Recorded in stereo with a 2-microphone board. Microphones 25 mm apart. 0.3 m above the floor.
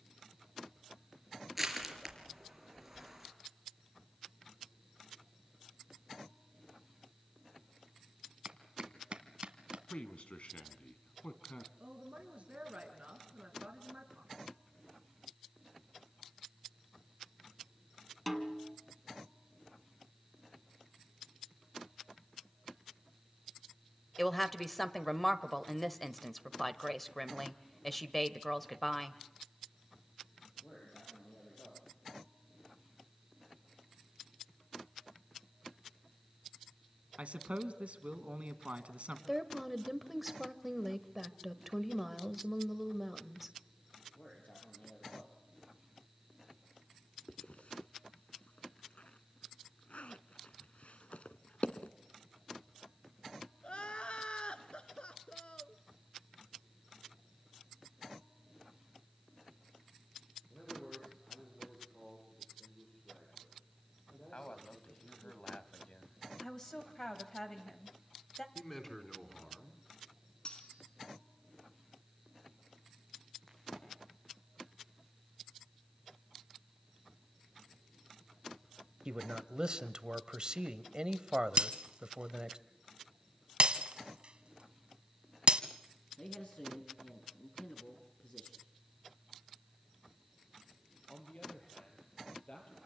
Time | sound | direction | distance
1.6 | crushing | 5° right (ahead or behind) | 4.5 m
8.4 | a clap | 45° right (ahead or behind) | 2.0 m
9.9 | a man speaking | 65° left (ahead or behind) | 2.5 m
11.8 | a woman speaking | 60° right (ahead or behind) | 4 m
18.3 | a snare drum | 10° left (ahead or behind) | 1.8 m
24.2 | a woman speaking | 5° left (ahead or behind) | 1.1 m
30.6 | a man speaking | 65° left (ahead or behind) | 10 m
37.2 | a man speaking | 65° right (ahead or behind) | 2.5 m
39.3 | a woman speaking | 5° right (ahead or behind) | 1.4 m
44.1 | a man speaking | 65° left (ahead or behind) | 7.5 m
47.3 | a zipper | 75° left (ahead or behind) | 0.8 m
53.6 | crying | 55° left (ahead or behind) | 1.1 m
60.5 | a man speaking | 25° left (ahead or behind) | 9.5 m
64.3 | a man speaking | 50° left (ahead or behind) | 1.9 m
66.4 | a woman speaking | 30° left (ahead or behind) | 2 m
68.5 | a man speaking | 15° left (ahead or behind) | 3.5 m
70.5 | cutlery clinking | 50° left (ahead or behind) | 2 m
73.5 | a crack | 25° left (ahead or behind) | 6.5 m
79.0 | a man speaking | 40° right (ahead or behind) | 1.2 m
81.6 | breaking glass | 55° right (ahead or behind) | 1.4 m
86.2 | a man speaking | 65° left (ahead or behind) | 3.5 m
91.1 | a man speaking | 60° left (ahead or behind) | 6 m